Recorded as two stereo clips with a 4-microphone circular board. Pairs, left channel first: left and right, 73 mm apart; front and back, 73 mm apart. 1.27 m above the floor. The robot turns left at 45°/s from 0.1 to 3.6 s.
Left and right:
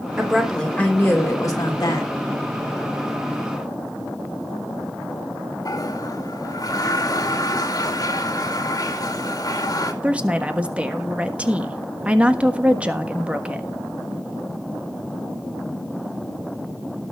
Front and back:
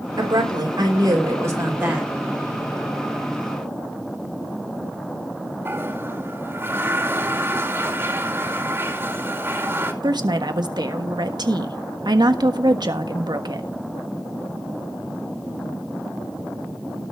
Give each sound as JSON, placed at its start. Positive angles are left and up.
{"t": 0.2, "sound": "a woman speaking", "azimuth_deg": -170, "distance_m": 4.5}
{"t": 5.7, "sound": "a toilet flushing", "azimuth_deg": 125, "distance_m": 2.0}
{"t": 10.0, "sound": "a woman speaking", "azimuth_deg": -165, "distance_m": 1.4}